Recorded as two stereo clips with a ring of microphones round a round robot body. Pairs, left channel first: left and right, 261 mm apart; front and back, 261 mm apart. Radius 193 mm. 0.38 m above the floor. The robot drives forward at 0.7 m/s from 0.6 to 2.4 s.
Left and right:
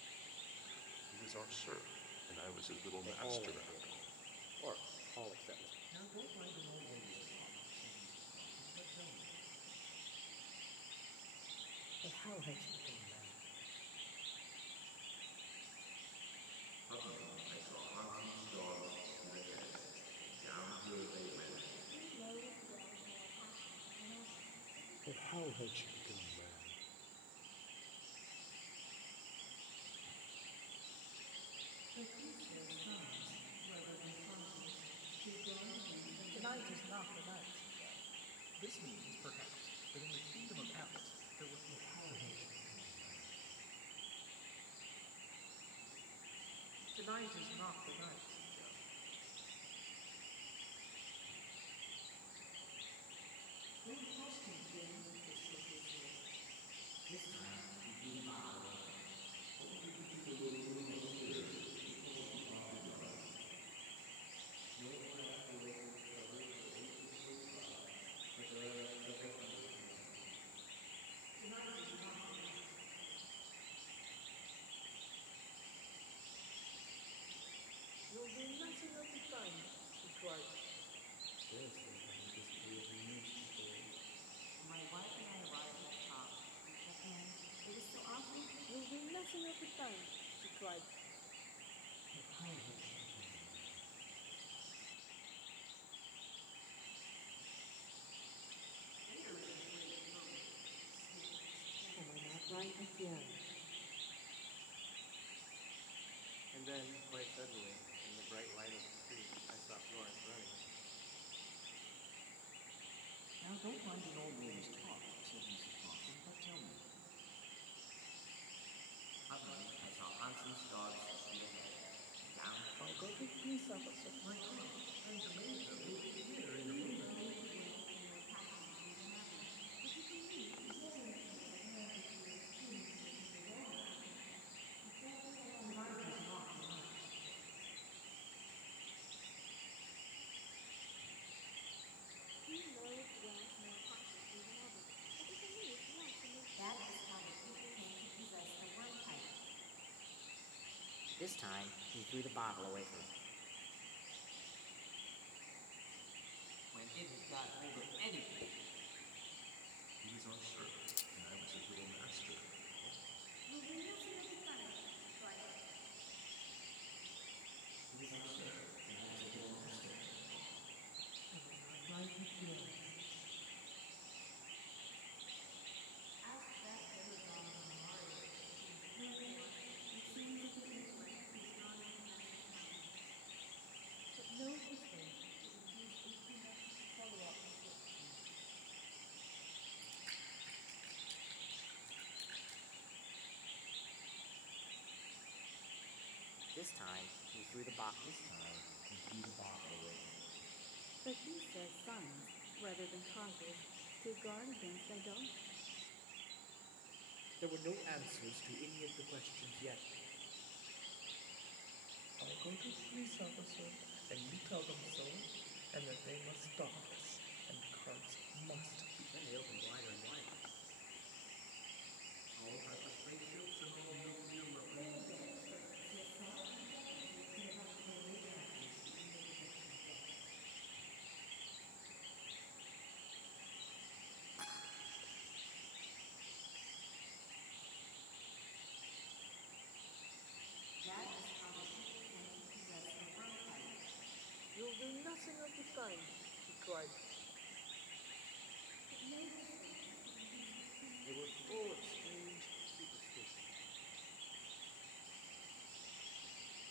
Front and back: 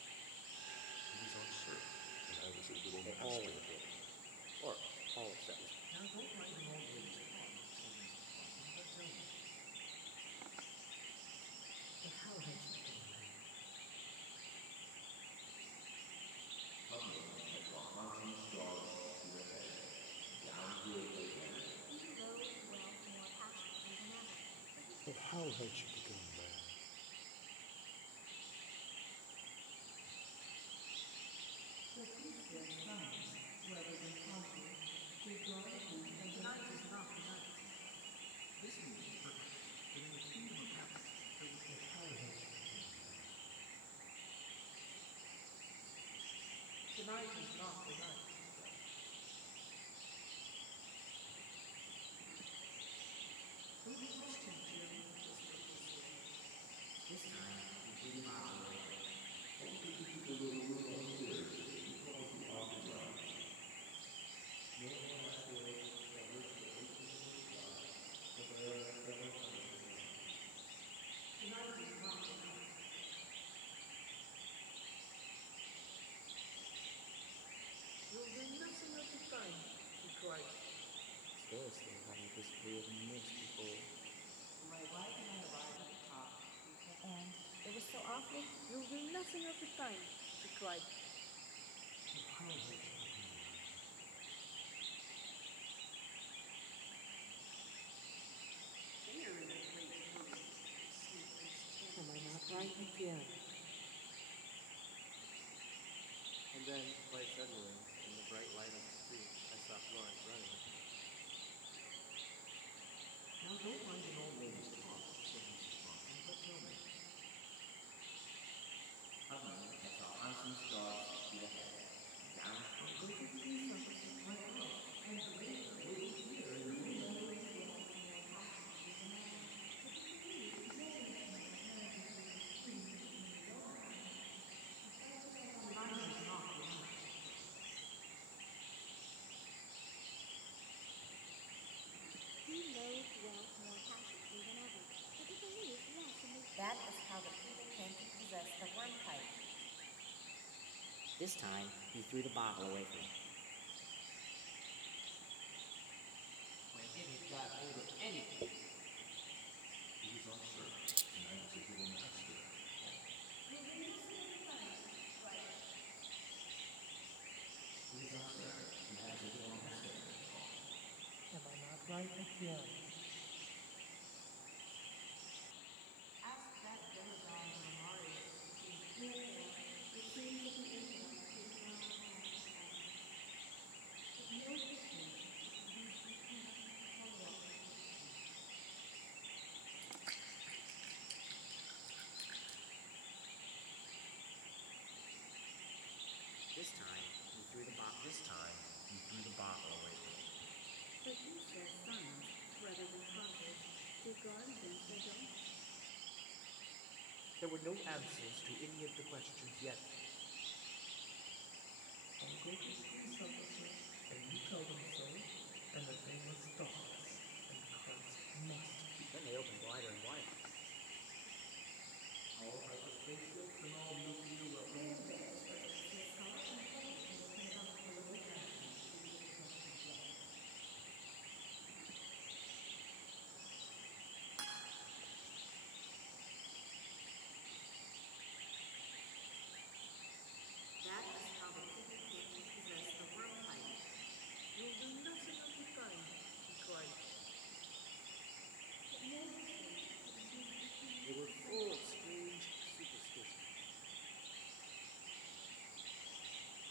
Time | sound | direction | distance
1.1 | a man speaking | 5° left | 1.9 m
3.0 | a man speaking | 145° right | 0.8 m
5.9 | a man speaking | 140° right | 2 m
12.0 | a man speaking | 15° left | 1.4 m
16.9 | a man speaking | 75° right | 6 m
21.9 | a woman speaking | 165° left | 2.5 m
25.1 | a man speaking | 45° left | 1.0 m
31.9 | a woman speaking | 95° right | 6.5 m
36.3 | a woman speaking | 20° right | 3 m
38.6 | a man speaking | straight ahead | 2.5 m
41.7 | a man speaking | 110° right | 3 m
46.9 | a woman speaking | 75° right | 2.5 m
53.8 | a woman speaking | 170° left | 7 m
57.1 | a man speaking | 175° left | 7 m
59.6 | a man speaking | 85° right | 10 m
64.8 | a man speaking | 105° right | 5.5 m
71.4 | a woman speaking | 125° right | 8 m
78.1 | a woman speaking | 160° right | 1.7 m
81.4 | a man speaking | 110° left | 1.8 m
84.6 | a woman speaking | 90° right | 4 m
87.0 | a woman speaking | 80° left | 2 m
88.7 | a woman speaking | 65° left | 0.9 m
92.1 | a man speaking | 170° right | 3 m
99.1 | a woman speaking | 125° left | 3 m
102.0 | a woman speaking | 145° left | 1.2 m
106.5 | a man speaking | 170° right | 1.3 m
113.4 | a man speaking | 25° right | 3 m
119.3 | a man speaking | 115° right | 4 m
122.8 | a woman speaking | 5° left | 2.5 m
124.2 | a man speaking | 60° right | 6 m
126.7 | a woman speaking | 55° right | 4.5 m
130.6 | a woman speaking | 165° right | 6.5 m
135.6 | a woman speaking | 170° left | 4.5 m
142.5 | a woman speaking | 145° left | 0.8 m
146.6 | a woman speaking | 100° left | 3 m
151.2 | a man speaking | 175° left | 0.8 m
156.7 | a man speaking | 90° right | 3 m
158.4 | a dropped coin | 110° left | 0.6 m
160.0 | a man speaking | 85° right | 4.5 m
163.5 | a woman speaking | 50° right | 4.5 m
167.9 | a man speaking | 80° right | 7.5 m
171.3 | a woman speaking | 105° left | 2.5 m
176.2 | a woman speaking | 145° right | 3.5 m
178.9 | a woman speaking | 70° right | 6.5 m
184.2 | a woman speaking | 35° right | 2.5 m
189.8 | chewing | 140° right | 1.7 m
196.6 | a man speaking | 10° left | 1.1 m
198.0 | a man speaking | 155° left | 1.9 m
201.1 | a woman speaking | 10° left | 1.1 m
207.4 | a man speaking | 95° right | 1.1 m
212.2 | a woman speaking | 45° right | 2 m
219.1 | a man speaking | 75° left | 1.5 m
222.4 | a man speaking | 50° right | 5.5 m
224.7 | a woman speaking | 170° right | 5 m
227.8 | a man speaking | 130° right | 6 m
234.4 | a guitar | 175° right | 7 m
240.8 | a woman speaking | 150° left | 4.5 m
244.6 | a woman speaking | 15° right | 1.4 m
248.9 | a woman speaking | 65° right | 6 m
251.1 | a man speaking | 175° left | 1.1 m